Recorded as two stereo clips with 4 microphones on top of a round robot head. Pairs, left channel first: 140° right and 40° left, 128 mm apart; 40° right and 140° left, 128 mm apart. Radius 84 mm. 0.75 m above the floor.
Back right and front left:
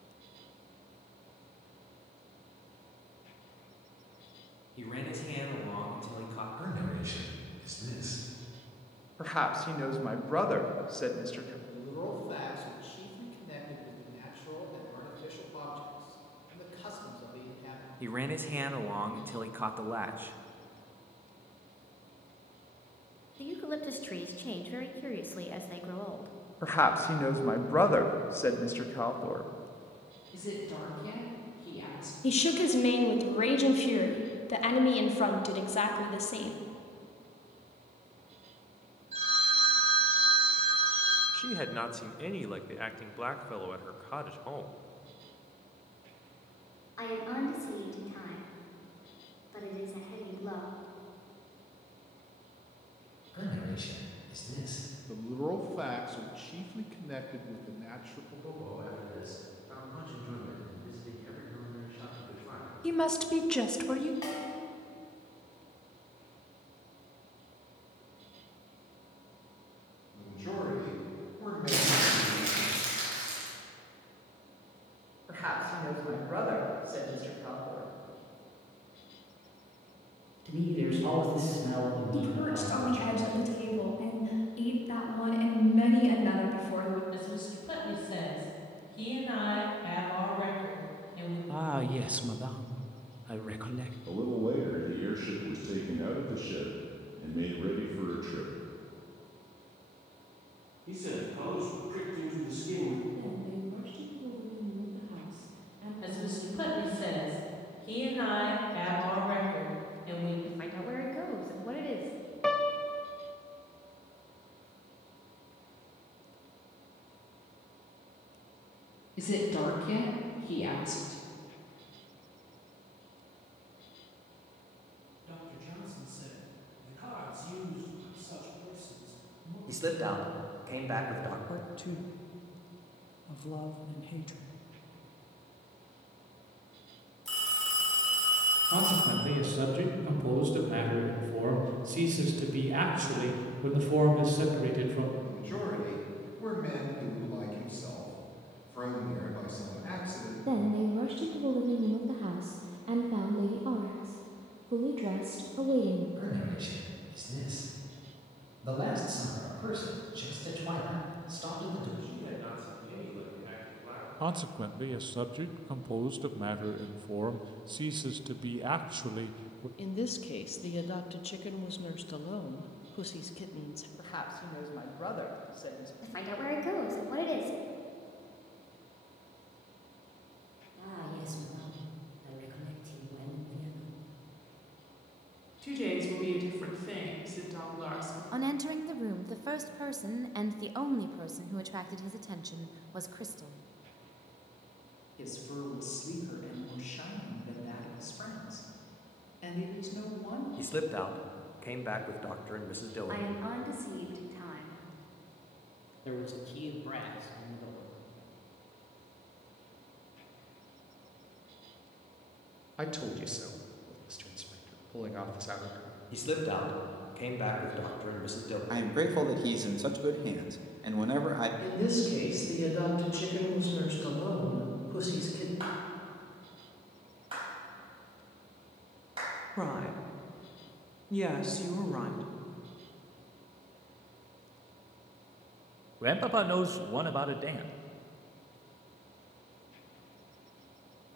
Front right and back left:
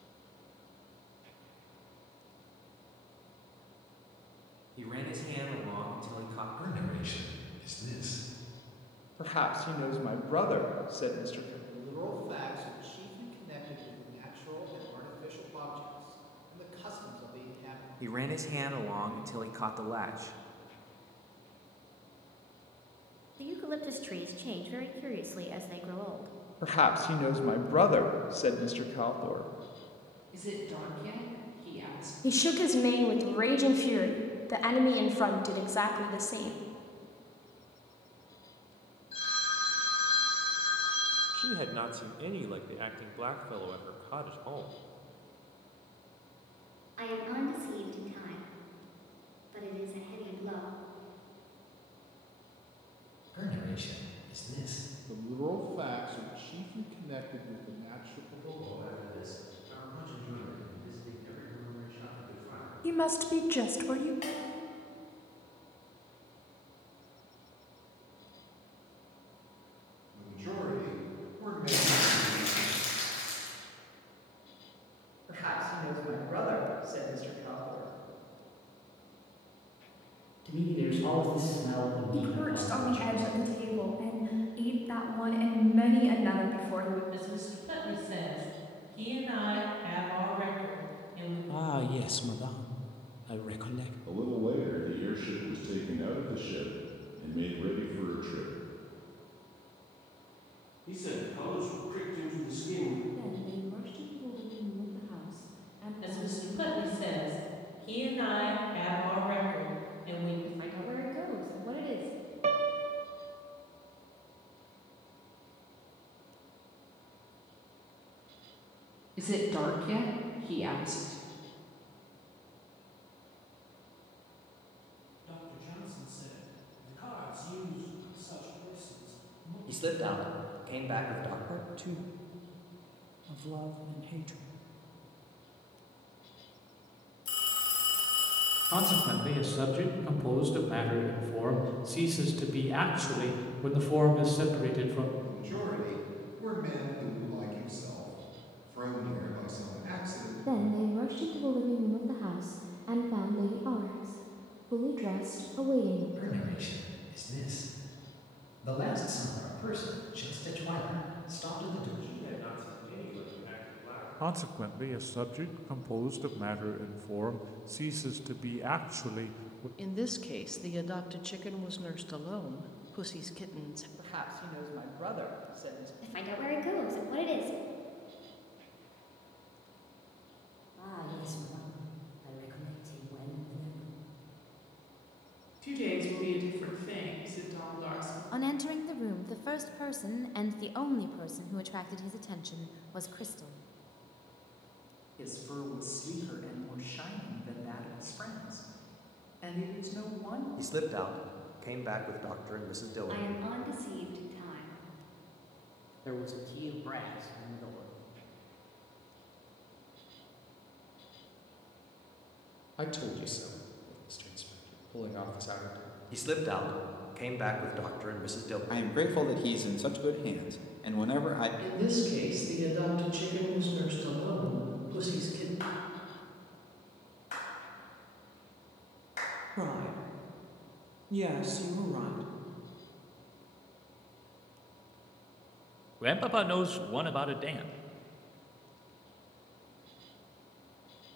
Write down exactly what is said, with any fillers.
He ran his hand along until he caught. Her narration is this. Perhaps he knows my brother, said Mister Cook. The literal facts are chiefly connected with the natural and artificial objects and the customs of the inhabitants. He ran his hand along until he caught the latch. The eucalyptus trees change very curiously as they grow old. Perhaps he knows my brother, said Mister Calthorpe. Is it dark yet? He asked. He shook his mane with rage and fury. The enemy in front did exactly the same. She had not seen any like the acting blackfellow at her cottage home. I am undeceived in time, but it is a heavy blow. Her narration is this. The literal facts are chiefly connected with the natural. After this, found Roger Drummond and visited every room in their shop he could find. You must be just where you. The majority were made. Perhaps he knows my brother, said Mister Calthorpe. To me, there's always the smell of the meat. We perched on the edge of the table and ate that one and many another before he. As Mister Putney says, he and I have our record, and we. Ah, yes, madame. I recollect. A little later, the airship was taken out of the ship and made ready for a trip. He said colors were pricked into the skin. Then they rushed into the living room of the house. As Mister Putney says, he and I have our record, and we can find out where it goes and what it is. Is it dark yet? He asked. Doctor Johnson said the cards used by such persons. He slipped out, came back with Doctor Part two of love and hatred. Consequently, a subject composed of matter and form ceases to be actually when the form is separated from. The majority were men who, like himself, thrown here by some accident. Then they rushed into the living room of the house and found Lady Arms, fully dressed, awaiting. Her narration is this. The last summer, a person, just at twilight, stopped in the door. She had not seen any living active flower. Consequently, a subject composed of matter and form ceases to be actually. In this case, the adopted chicken was nursed alone. Pussy's kittens. Perhaps he knows my brother, said Mister To find out where it goes and what it is. Ah, yes, madame. I recollect him well and well. Two days will be a different thing, said Don Larson. On entering the room, the first person and the only person who attracted his attention was Crystal. His fur was sleeker and more shining than that of his friends. And it is no wonder. He slipped out, came back with Doctor and Missus Dillon. I am undeceived in time. There was a key of brass in the door. I told you so, Mister Inspector, pulling off the saddle. He slipped out, came back with Doctor and Missus Dillon. I am grateful that he's in such good hands, and whenever I... In this case, the adopted chicken was nursed alone. Pussy's kitten. Right. Yes, you were right. Grandpapa knows one about a dam.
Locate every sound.
4.8 s a man speaking: 175° right, 2 m
6.6 s a man speaking: 25° right, 2.5 m
9.2 s a woman speaking: 55° right, 1.1 m
11.7 s a man speaking: straight behind, 2.5 m
18.0 s a man speaking: 100° left, 0.8 m
23.4 s a woman speaking: 175° left, 0.9 m
26.6 s a woman speaking: 70° right, 0.8 m
30.3 s a woman speaking: 165° left, 1.9 m
32.2 s a woman speaking: 105° right, 1.1 m
39.1 s a phone ringing: straight ahead, 4 m
41.3 s a man speaking: 140° left, 0.7 m
47.0 s a woman speaking: 155° left, 2.5 m
53.3 s a man speaking: 85° right, 2.5 m
55.1 s a man speaking: 125° left, 0.8 m
58.3 s a man speaking: 120° left, 3 m
62.8 s a woman speaking: 70° right, 0.9 m
64.2 s a snare drum: 75° right, 1.4 m
70.1 s a man speaking: 160° left, 3.5 m
71.7 s crumpling: 10° left, 4.5 m
75.3 s a woman speaking: 115° left, 3 m
80.5 s a man speaking: 5° left, 3.5 m
82.1 s a woman speaking: 115° right, 2 m
87.1 s a woman speaking: 170° left, 4 m
91.5 s a woman speaking: 35° right, 0.7 m
94.1 s a man speaking: 95° left, 1.1 m
100.9 s a man speaking: 5° left, 2 m
103.2 s a woman speaking: 45° left, 1.2 m
106.0 s a woman speaking: 65° right, 2.5 m
110.5 s a woman speaking: 145° left, 1.2 m
112.4 s a piano: 135° left, 0.7 m
119.2 s a woman speaking: 140° right, 1.2 m
125.3 s a man speaking: 15° left, 4.5 m
129.7 s a man speaking: 100° left, 1.6 m
131.5 s a man speaking: straight behind, 1.0 m
137.2 s a phone ringing: 50° right, 4 m
138.7 s a man speaking: 50° left, 1.7 m
145.2 s a man speaking: 145° left, 3.5 m
150.5 s a woman speaking: 75° left, 0.8 m
156.2 s a man speaking: 15° right, 3.5 m
162.0 s a man speaking: straight ahead, 2.5 m
164.2 s a man speaking: 80° left, 0.5 m
169.8 s a woman speaking: 125° right, 0.7 m
174.0 s a woman speaking: 175° left, 1.3 m
176.0 s a woman speaking: 75° right, 1.5 m
180.8 s a woman speaking: 25° left, 2 m
185.6 s a woman speaking: 50° right, 2.5 m
188.3 s a woman speaking: straight ahead, 0.6 m
195.2 s a woman speaking: 115° right, 2.0 m
200.6 s a man speaking: 165° left, 0.9 m
203.1 s a woman speaking: 110° left, 1.8 m
206.1 s a man speaking: 105° right, 1.5 m
212.8 s a man speaking: 40° right, 1.2 m
216.1 s a man speaking: 130° right, 1.6 m
218.7 s a man speaking: 5° right, 0.9 m
221.6 s a woman speaking: 150° left, 3 m
225.6 s a clap: 10° right, 4.5 m
229.6 s a woman speaking: 140° left, 1.2 m
236.0 s a man speaking: 60° left, 0.6 m